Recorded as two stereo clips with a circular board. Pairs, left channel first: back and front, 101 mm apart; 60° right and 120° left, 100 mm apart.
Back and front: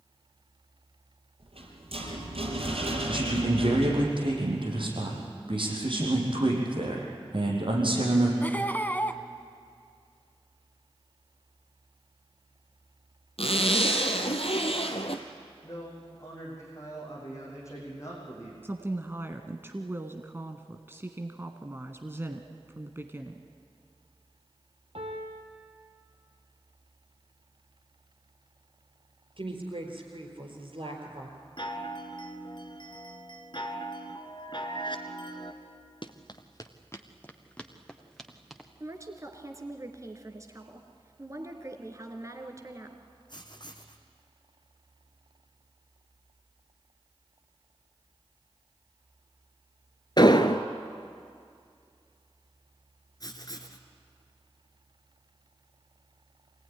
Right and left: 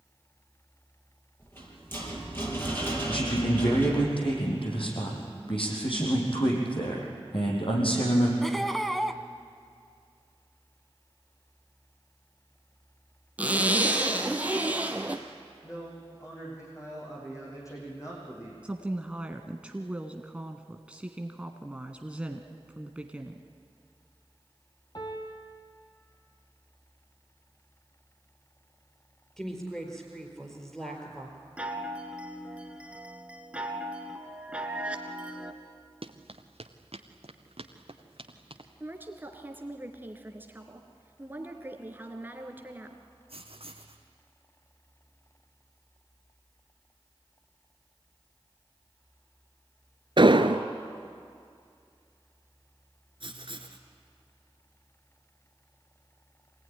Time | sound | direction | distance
1.4 | a rattle | 5° left | 4.5 m
3.1 | a man speaking | 35° right | 6.5 m
8.4 | laughter | 145° right | 1.1 m
13.4 | a zipper | 165° right | 1.9 m
15.6 | a man speaking | 120° right | 7.5 m
18.6 | a woman speaking | 50° left | 1.2 m
24.9 | a piano | 15° right | 4 m
29.4 | a woman speaking | 25° left | 4.5 m
31.6 | a chime | 165° right | 1.8 m
36.0 | running footsteps | 140° left | 1.6 m
38.8 | a woman speaking | 50° left | 2.5 m
43.3 | writing | 135° left | 2 m
50.2 | an explosion | 145° left | 1.1 m
53.2 | writing | 135° left | 2.0 m